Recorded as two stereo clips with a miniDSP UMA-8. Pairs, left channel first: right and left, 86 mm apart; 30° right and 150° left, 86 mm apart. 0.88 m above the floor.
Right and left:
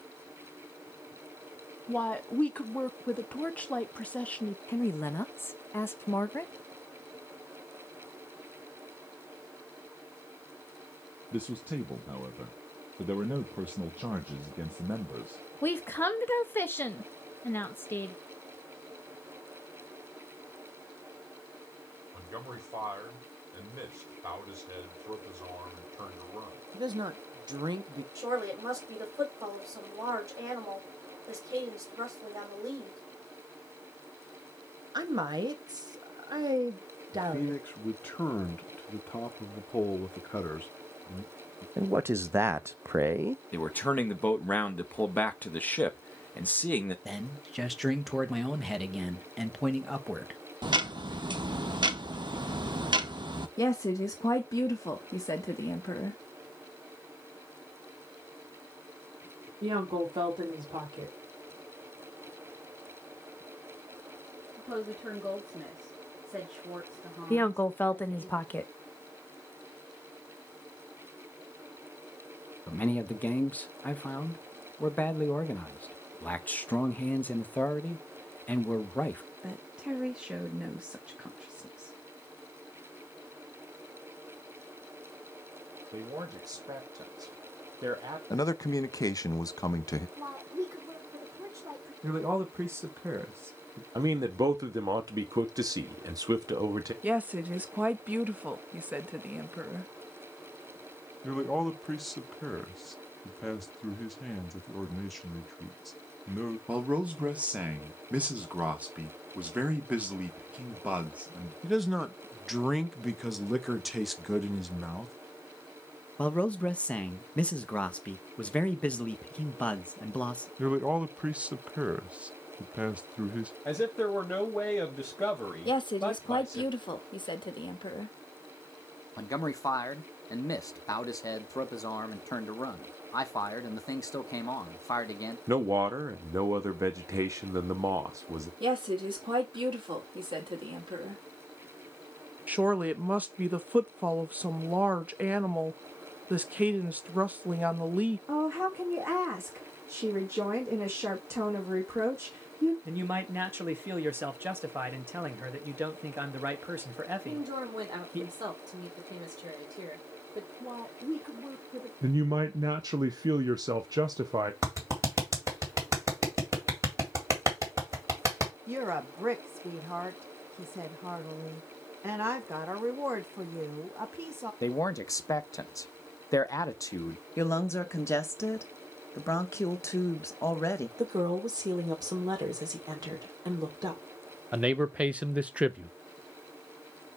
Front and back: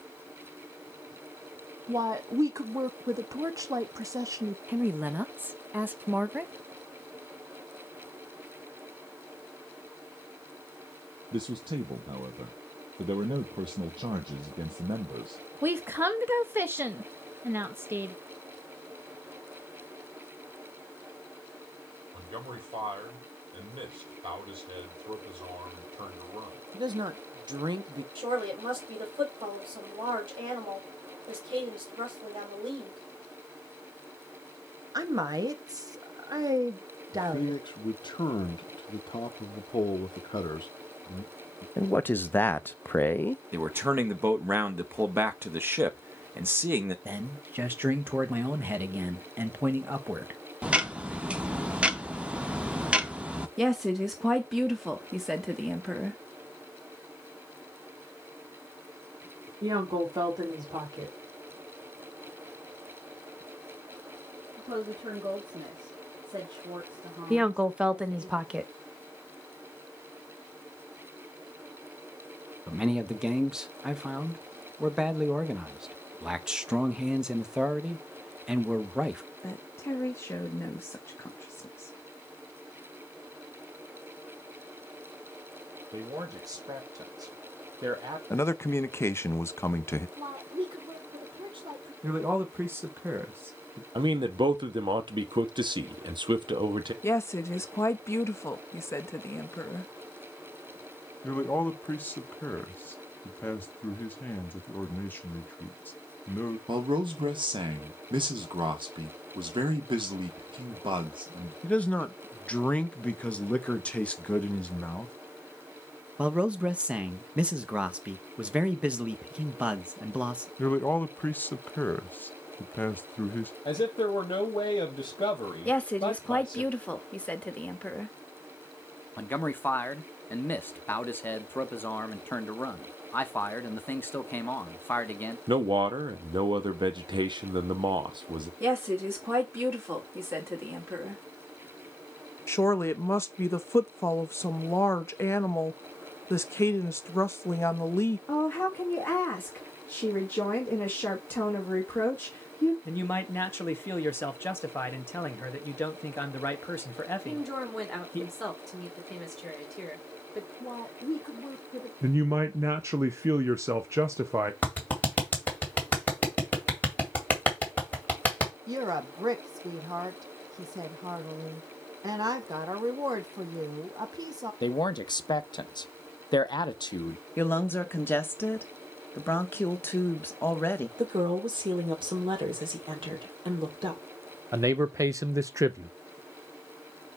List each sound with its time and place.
1.9 s a woman speaking: 165° right, 0.9 m
4.7 s a woman speaking: 145° right, 0.5 m
11.3 s a man speaking: 160° left, 0.8 m
15.6 s a woman speaking: 150° right, 0.7 m
22.1 s a man speaking: 145° left, 3 m
26.7 s a man speaking: 120° left, 0.9 m
28.1 s a woman speaking: 140° left, 3.5 m
34.9 s a woman speaking: 115° left, 1.0 m
37.1 s a man speaking: 25° right, 0.8 m
41.8 s a man speaking: 35° left, 0.5 m
43.5 s a man speaking: 155° right, 0.8 m
47.0 s a man speaking: straight behind, 0.8 m
50.6 s ticking: 75° left, 0.6 m
53.6 s a woman speaking: 125° right, 0.9 m
59.6 s a woman speaking: 110° left, 1.6 m
64.6 s a woman speaking: 170° left, 2 m
67.3 s a woman speaking: 140° right, 0.8 m
72.7 s a man speaking: 135° right, 0.7 m
79.4 s a woman speaking: 15° left, 1.0 m
85.9 s a man speaking: 120° left, 1.4 m
88.3 s a man speaking: 75° right, 0.5 m
90.2 s a woman speaking: 145° left, 2.5 m
92.0 s a man speaking: 115° left, 1.0 m
94.0 s a man speaking: 135° left, 1.0 m
97.0 s a woman speaking: 25° left, 0.8 m
101.2 s a man speaking: straight ahead, 1.0 m
106.7 s a man speaking: 165° left, 1.7 m
111.6 s a man speaking: 5° left, 0.8 m
116.2 s a man speaking: 150° right, 0.7 m
120.6 s a man speaking: 25° left, 0.5 m
123.7 s a man speaking: 15° right, 1.3 m
125.7 s a woman speaking: 105° right, 0.9 m
129.2 s a man speaking: 85° right, 0.7 m
135.5 s a man speaking: 140° left, 0.8 m
138.6 s a woman speaking: 90° left, 3 m
142.5 s a woman speaking: 25° left, 0.7 m
148.3 s a woman speaking: 35° left, 1.7 m
152.8 s a man speaking: 30° left, 1.1 m
157.3 s a woman speaking: 55° left, 2 m
160.6 s a woman speaking: 25° left, 1.5 m
162.0 s a man speaking: 105° left, 0.6 m
164.6 s a clap: 40° left, 2 m
168.7 s a woman speaking: 140° left, 1.2 m
174.6 s a man speaking: 45° right, 0.5 m
177.4 s a woman speaking: 70° right, 0.8 m
181.0 s a woman speaking: 130° left, 2.5 m
184.5 s a man speaking: 155° left, 0.6 m